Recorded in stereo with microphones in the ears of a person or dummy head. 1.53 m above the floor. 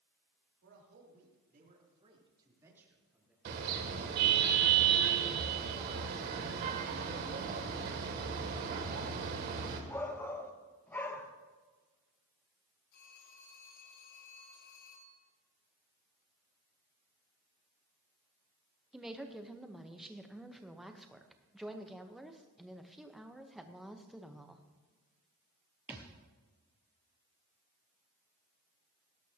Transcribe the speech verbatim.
For a whole week, they were afraid to venture from the... He made her give him the money she had earned from the waxwork, joined the gamblers, and in a few hours had lost it all.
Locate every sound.
0.6 s a man speaking: 70° right (ahead or behind), 3.5 m; by 3.4 s centre (ahead or behind), 4 m
3.5 s a car horn: 50° right (ahead or behind), 2 m
9.9 s a shout: 15° left (ahead or behind), 1.5 m
12.9 s a phone ringing: 55° left (ahead or behind), 8.5 m
18.9 s a woman speaking: 5° right (ahead or behind), 1.0 m
25.9 s a thud: 10° right (ahead or behind), 2.0 m